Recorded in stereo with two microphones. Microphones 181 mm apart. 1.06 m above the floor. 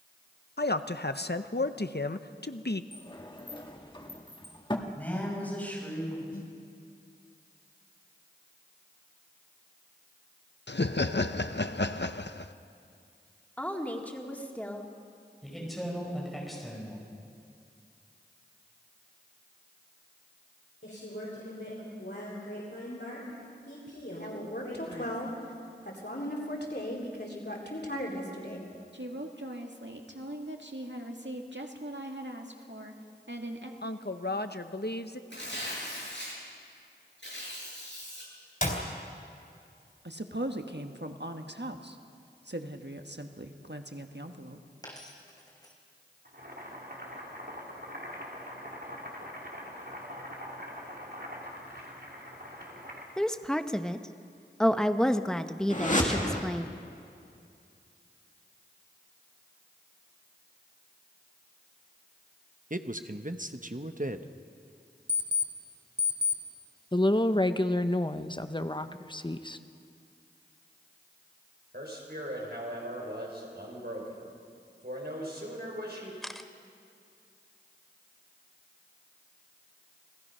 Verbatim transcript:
I ought to have sent word to him to be... The man was a shrew. All nature was still. The internal and external. If she were to commit a wild grapevine bark, E P O. I will work till twelve. That's long enough for today because you got too tired yesterday. She wrote joyously, telling that she had received just what I had asked for, and an e- Uncle Roger believes it. I suppose it came from Onyx House, said Hedria simply, glancing at the envelope. There's parts of it. Oh, I was glad to be there, she explained. It was convinced that you were dead. The little regular noise of the rocker ceased. Her spirit, however, was unbroken, for no sooner was she...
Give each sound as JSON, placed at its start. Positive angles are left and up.
{"t": 0.6, "sound": "a man speaking", "side_deg": 65, "distance_m": 0.8}
{"t": 2.9, "sound": "a sliding door", "side_deg": 25, "distance_m": 1.5}
{"t": 4.9, "sound": "a woman speaking", "side_deg": 10, "distance_m": 6.5}
{"t": 6.3, "sound": "a snare drum", "side_deg": 55, "distance_m": 4.0}
{"t": 10.7, "sound": "laughter", "side_deg": 75, "distance_m": 0.7}
{"t": 13.6, "sound": "a woman speaking", "side_deg": 10, "distance_m": 2.0}
{"t": 15.4, "sound": "a man speaking", "side_deg": 0, "distance_m": 5.0}
{"t": 20.8, "sound": "a woman speaking", "side_deg": 85, "distance_m": 4.5}
{"t": 24.2, "sound": "a woman speaking", "side_deg": 65, "distance_m": 4.0}
{"t": 28.9, "sound": "a woman speaking", "side_deg": -80, "distance_m": 1.9}
{"t": 33.8, "sound": "a woman speaking", "side_deg": 65, "distance_m": 0.9}
{"t": 35.3, "sound": "tearing paper", "side_deg": 90, "distance_m": 9.0}
{"t": 38.6, "sound": "a clap", "side_deg": 50, "distance_m": 3.5}
{"t": 40.0, "sound": "a woman speaking", "side_deg": -70, "distance_m": 1.3}
{"t": 44.8, "sound": "a dropped coin", "side_deg": 20, "distance_m": 3.0}
{"t": 46.2, "sound": "boiling", "side_deg": -60, "distance_m": 3.0}
{"t": 53.2, "sound": "a woman speaking", "side_deg": 5, "distance_m": 0.8}
{"t": 55.7, "sound": "a whoosh", "side_deg": 45, "distance_m": 2.0}
{"t": 62.7, "sound": "a man speaking", "side_deg": -45, "distance_m": 0.9}
{"t": 65.1, "sound": "an alarm clock", "side_deg": -45, "distance_m": 1.8}
{"t": 66.9, "sound": "a woman speaking", "side_deg": 25, "distance_m": 0.8}
{"t": 71.7, "sound": "a man speaking", "side_deg": -65, "distance_m": 5.0}
{"t": 76.2, "sound": "a camera shutter", "side_deg": 0, "distance_m": 0.9}